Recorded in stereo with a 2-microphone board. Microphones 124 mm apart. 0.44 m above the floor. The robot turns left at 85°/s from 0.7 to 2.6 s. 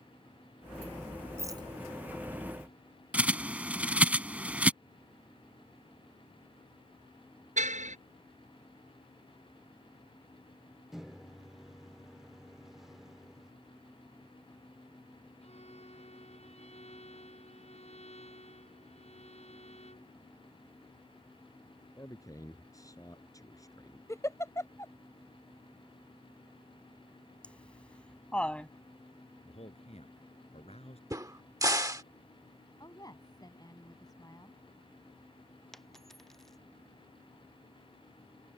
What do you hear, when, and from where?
1.4 s a rattle: 20° right (ahead or behind); by 1.7 s 45° right (ahead or behind)
3.1 s a bird: 10° right (ahead or behind)
7.6 s a car horn: 80° right
10.9 s a microwave: 5° right (ahead or behind)
15.4 s a violin: 60° left (ahead or behind)
22.0 s a man speaking: 30° left (ahead or behind)
24.1 s a giggle: 25° left (ahead or behind)
27.4 s laughter: 10° left (ahead or behind)
29.4 s a man speaking: 60° left (ahead or behind)
31.1 s a crack: 30° right (ahead or behind)
32.8 s a woman speaking: 35° left (ahead or behind)
35.7 s a dropped coin: 5° left (ahead or behind)